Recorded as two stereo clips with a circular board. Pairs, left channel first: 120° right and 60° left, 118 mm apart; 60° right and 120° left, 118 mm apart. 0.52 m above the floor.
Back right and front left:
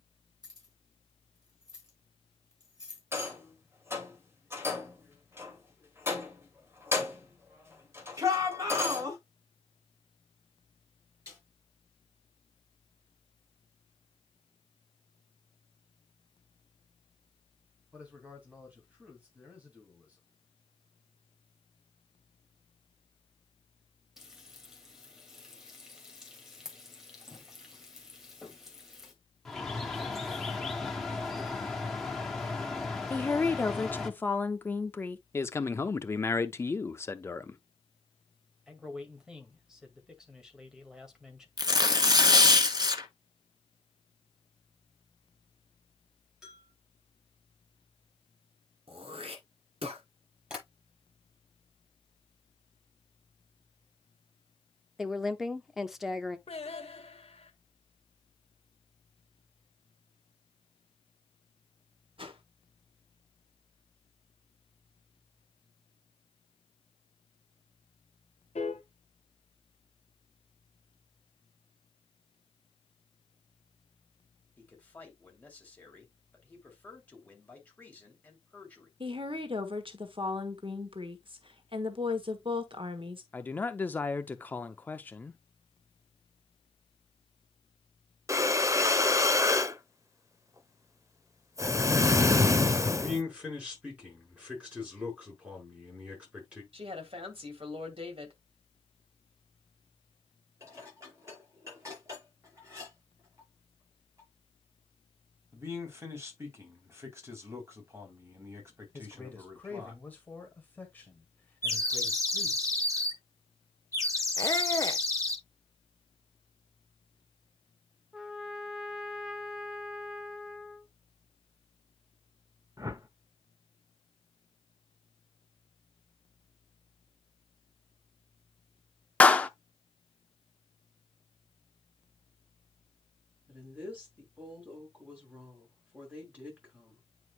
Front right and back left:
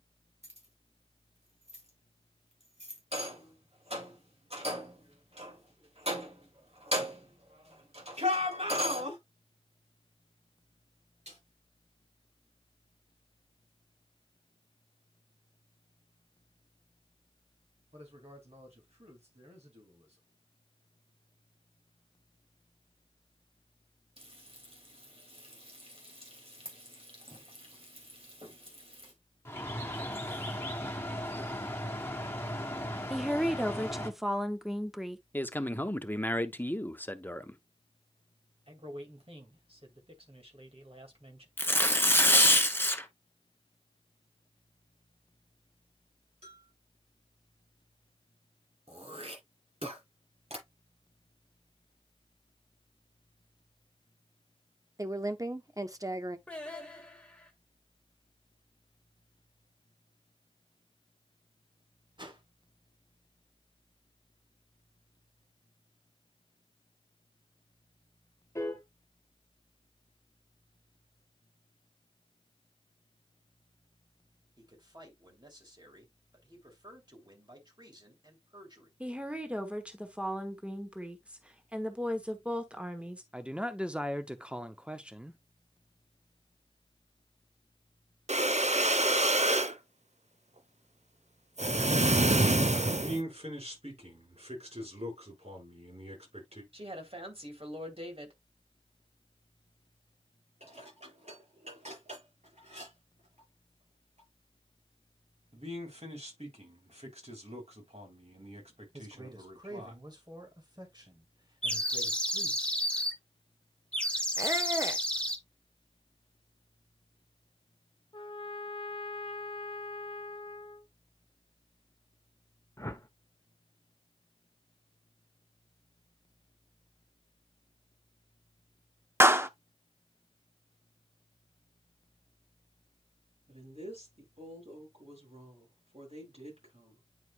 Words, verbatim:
But as regards knowledge of truths, there is a dualism. He hurried over to the fallen green breek. He is coming home to be married to you, said Durham. Aggravating thing, said the Vixenish lady last mentioned. They were limping and staggering. He could fight when necessary, but he preferred to win by treason and perjury. He hurried over to the fallen green breeks and the boys of both armies. I do not desire to call in question. Being finished speaking, fixed his looks upon me in the expectation. She had a fancy for Lord David. Being finished speaking, fixed his looks upon me in the expectation of a reply. His greatest craving was for affection, and his greatest grief. Ah! But in this the old oak was wrong, for they did come.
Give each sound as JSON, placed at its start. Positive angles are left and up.
{"t": 0.4, "sound": "keys jangling", "azimuth_deg": 115, "distance_m": 4.0}
{"t": 3.1, "sound": "a rattle", "azimuth_deg": 125, "distance_m": 2.5}
{"t": 8.2, "sound": "a shout", "azimuth_deg": 125, "distance_m": 6.0}
{"t": 11.3, "sound": "a snare drum", "azimuth_deg": 120, "distance_m": 7.5}
{"t": 17.9, "sound": "a man speaking", "azimuth_deg": 135, "distance_m": 3.0}
{"t": 24.2, "sound": "frying", "azimuth_deg": 145, "distance_m": 2.5}
{"t": 29.4, "sound": "a bird", "azimuth_deg": -35, "distance_m": 1.4}
{"t": 33.1, "sound": "a woman speaking", "azimuth_deg": -155, "distance_m": 0.8}
{"t": 35.3, "sound": "a man speaking", "azimuth_deg": -105, "distance_m": 0.7}
{"t": 38.7, "sound": "a man speaking", "azimuth_deg": 145, "distance_m": 2.5}
{"t": 41.6, "sound": "tearing paper", "azimuth_deg": 10, "distance_m": 1.0}
{"t": 46.4, "sound": "a bell", "azimuth_deg": 145, "distance_m": 5.0}
{"t": 48.9, "sound": "throat clearing", "azimuth_deg": 95, "distance_m": 2.0}
{"t": 50.5, "sound": "tapping", "azimuth_deg": 140, "distance_m": 7.5}
{"t": 55.0, "sound": "a woman speaking", "azimuth_deg": 145, "distance_m": 0.7}
{"t": 56.5, "sound": "singing", "azimuth_deg": -140, "distance_m": 1.6}
{"t": 62.2, "sound": "a whoosh", "azimuth_deg": 85, "distance_m": 1.1}
{"t": 68.5, "sound": "a piano", "azimuth_deg": -125, "distance_m": 2.5}
{"t": 74.6, "sound": "a man speaking", "azimuth_deg": 165, "distance_m": 3.5}
{"t": 79.0, "sound": "a woman speaking", "azimuth_deg": 45, "distance_m": 1.2}
{"t": 83.3, "sound": "a man speaking", "azimuth_deg": -170, "distance_m": 0.7}
{"t": 88.3, "sound": "breathing", "azimuth_deg": 125, "distance_m": 0.5}
{"t": 92.9, "sound": "a man speaking", "azimuth_deg": 140, "distance_m": 6.5}
{"t": 96.7, "sound": "a woman speaking", "azimuth_deg": 95, "distance_m": 2.0}
{"t": 100.6, "sound": "dishes clattering", "azimuth_deg": 125, "distance_m": 6.5}
{"t": 105.5, "sound": "a man speaking", "azimuth_deg": 125, "distance_m": 3.5}
{"t": 108.9, "sound": "a man speaking", "azimuth_deg": 165, "distance_m": 2.5}
{"t": 111.6, "sound": "a bird", "azimuth_deg": 15, "distance_m": 1.5}
{"t": 114.4, "sound": "a squeak", "azimuth_deg": -175, "distance_m": 1.1}
{"t": 118.1, "sound": "a trumpet", "azimuth_deg": -25, "distance_m": 0.6}
{"t": 122.8, "sound": "a whoosh", "azimuth_deg": 0, "distance_m": 0.6}
{"t": 129.2, "sound": "a clap", "azimuth_deg": 170, "distance_m": 0.5}
{"t": 133.5, "sound": "a woman speaking", "azimuth_deg": 135, "distance_m": 8.0}